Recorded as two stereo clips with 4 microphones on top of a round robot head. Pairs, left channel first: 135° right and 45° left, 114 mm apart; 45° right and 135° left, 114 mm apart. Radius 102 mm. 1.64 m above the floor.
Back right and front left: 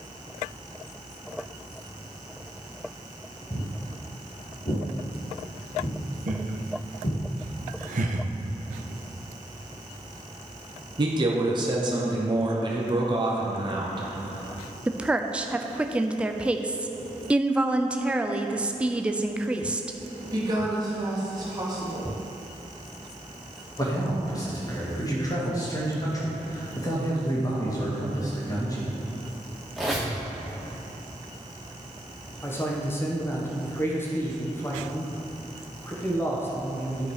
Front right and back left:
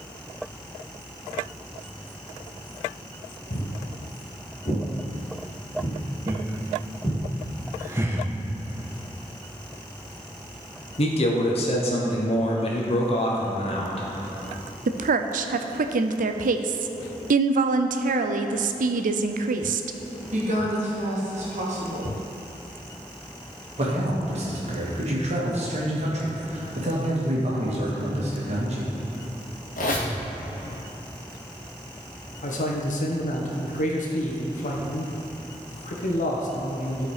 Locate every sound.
3.5 s footsteps: 80° right, 2.5 m; by 7.2 s 125° right, 3.5 m
6.3 s laughter: 60° left, 0.9 m
11.0 s a man speaking: 10° right, 1.1 m
14.9 s a woman speaking: 125° left, 0.5 m
20.3 s a woman speaking: 105° left, 2.5 m
23.8 s a man speaking: 165° left, 2.5 m
29.8 s a squeak: 45° right, 1.7 m
32.4 s a man speaking: 60° right, 1.3 m